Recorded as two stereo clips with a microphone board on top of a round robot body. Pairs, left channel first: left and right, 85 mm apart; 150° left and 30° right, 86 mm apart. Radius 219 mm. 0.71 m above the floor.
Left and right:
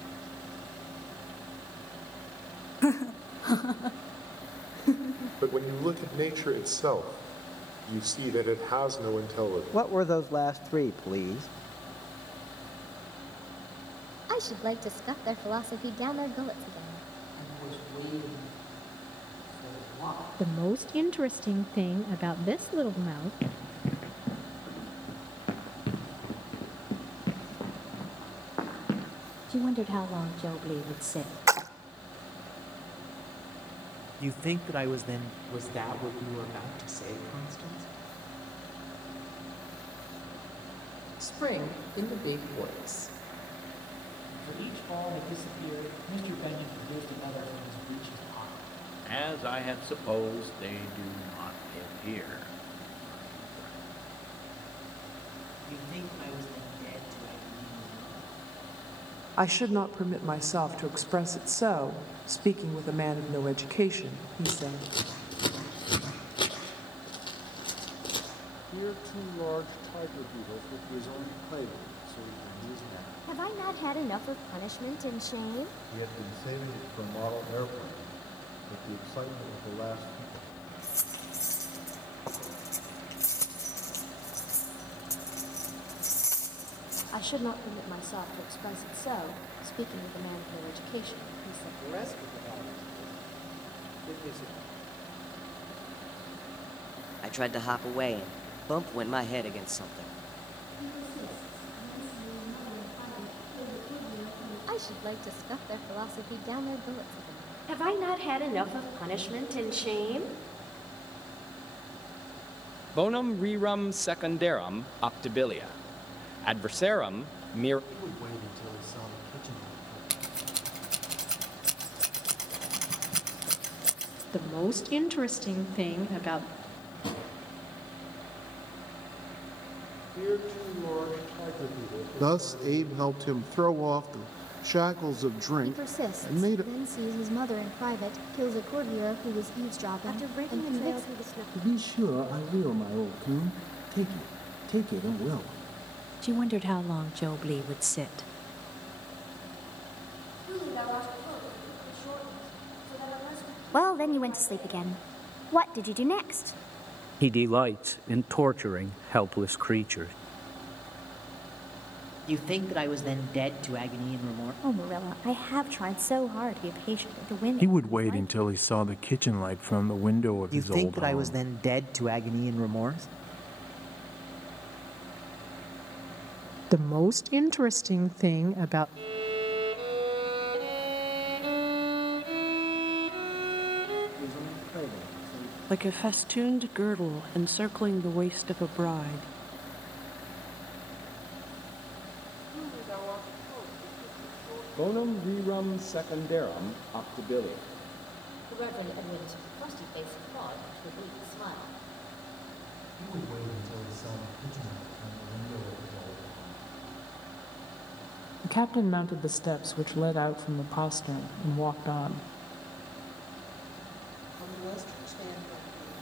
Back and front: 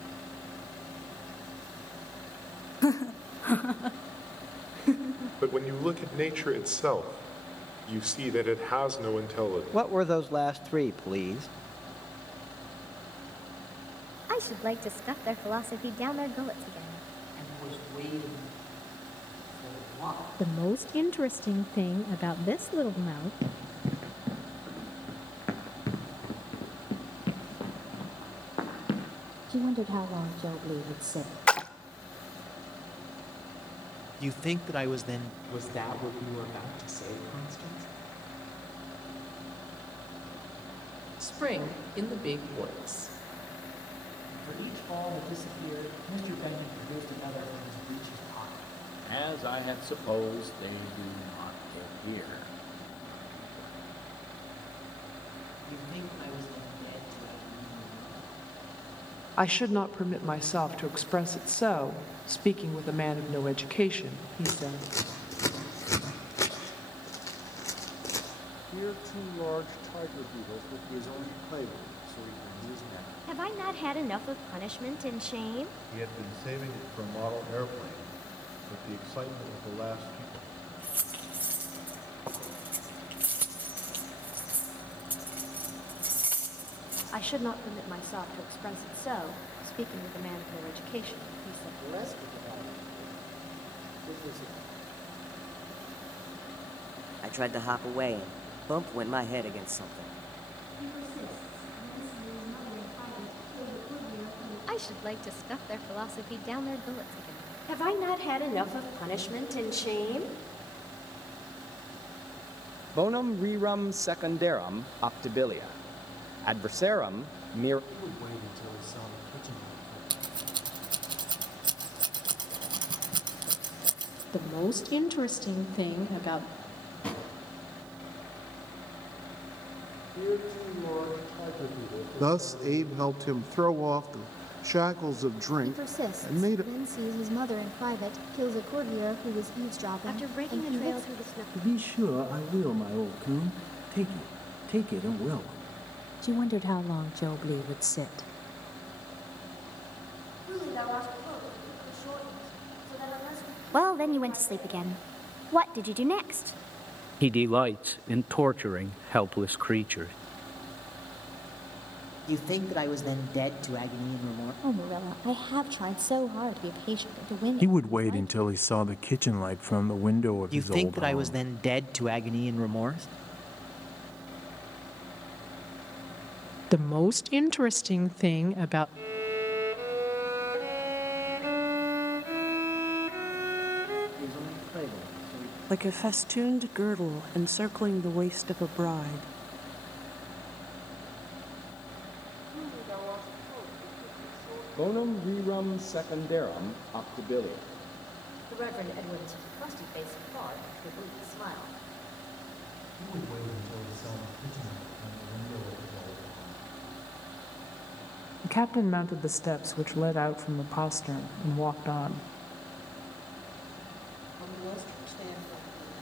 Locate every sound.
2.8 s laughter: 135° left, 0.7 m; by 5.3 s 45° left, 1.5 m
5.4 s a man speaking: 110° right, 2 m
9.7 s a man speaking: 55° left, 0.7 m
14.3 s a woman speaking: 85° right, 1.5 m
17.4 s a woman speaking: 70° left, 8.5 m
20.4 s a woman speaking: 160° right, 0.7 m
23.4 s running footsteps: 15° left, 1.3 m; by 29.1 s 145° left, 2.5 m
29.5 s a woman speaking: 5° right, 1.2 m
31.5 s a splash: 135° right, 0.5 m
34.2 s a man speaking: 130° right, 0.9 m
35.5 s a woman speaking: straight behind, 3.5 m
41.2 s a woman speaking: 50° left, 4 m
44.3 s a man speaking: 115° left, 5.5 m
49.0 s a man speaking: 160° left, 2 m
55.7 s a man speaking: 175° right, 7.5 m
59.4 s a woman speaking: 135° right, 1.8 m
64.5 s scissors: 100° left, 3.5 m
68.7 s a man speaking: 110° left, 1.3 m
70.9 s a man speaking: 115° left, 3 m
73.3 s a woman speaking: 45° left, 1.4 m
75.9 s a man speaking: 55° left, 4.5 m
80.3 s keys jangling: 35° left, 4 m
87.1 s a woman speaking: 75° left, 2.5 m
91.8 s a man speaking: 10° left, 3 m
97.2 s a man speaking: 10° left, 1.0 m
100.8 s a woman speaking: 70° left, 9 m
104.7 s a woman speaking: 125° right, 1.6 m
107.7 s a woman speaking: 165° right, 3.5 m
113.0 s a man speaking: straight ahead, 0.8 m
117.9 s a man speaking: 165° left, 4 m
120.1 s scissors: 5° right, 1.6 m
124.3 s a woman speaking: 170° left, 2 m
126.6 s a drawer: 75° left, 4 m
130.2 s a man speaking: 170° left, 4 m
132.2 s a man speaking: 65° right, 0.8 m
135.6 s a woman speaking: 55° right, 1.1 m
140.1 s a woman speaking: 135° right, 2 m
141.6 s a man speaking: 95° right, 1.5 m
146.2 s a woman speaking: straight behind, 0.7 m
150.5 s a woman speaking: 110° left, 7.5 m
153.7 s a woman speaking: 30° left, 0.8 m
157.2 s a man speaking: 75° right, 0.5 m
162.3 s a man speaking: 165° right, 1.6 m
164.6 s a woman speaking: 25° right, 1.3 m
167.6 s a man speaking: 130° left, 0.5 m
170.5 s a man speaking: 110° right, 0.8 m
176.7 s a woman speaking: 120° right, 0.5 m
179.0 s a violin: 90° right, 1.1 m
184.2 s a man speaking: 40° left, 1.9 m
185.7 s a woman speaking: 45° right, 0.9 m
192.5 s a woman speaking: 20° left, 3 m
194.8 s a man speaking: 120° left, 1.7 m
198.5 s a woman speaking: 90° left, 5 m
203.0 s a man speaking: 160° right, 5.5 m
208.4 s a woman speaking: 105° left, 1.4 m
214.4 s a woman speaking: 135° left, 6 m